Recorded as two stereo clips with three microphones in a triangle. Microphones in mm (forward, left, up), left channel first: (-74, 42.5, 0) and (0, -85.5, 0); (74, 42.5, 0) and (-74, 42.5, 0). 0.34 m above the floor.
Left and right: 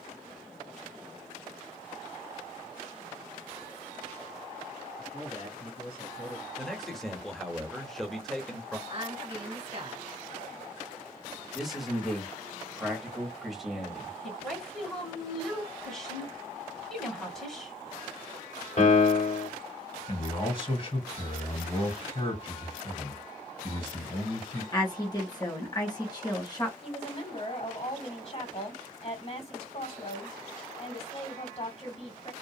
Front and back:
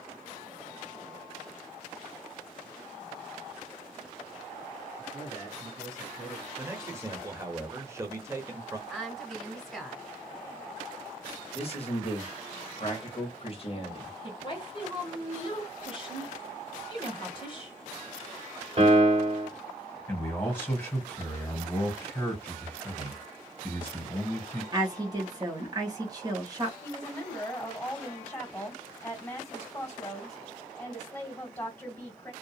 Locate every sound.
5.0 s a man speaking: 115° left, 1.9 m
6.6 s a man speaking: 155° right, 0.8 m
8.9 s a woman speaking: 90° right, 1.2 m
11.5 s a man speaking: 25° left, 1.3 m
14.2 s a woman speaking: 30° left, 1.8 m
18.8 s a piano: 145° left, 0.8 m
20.1 s a man speaking: 70° left, 2 m
24.7 s a woman speaking: 145° left, 1.6 m
26.8 s a woman speaking: 75° left, 2 m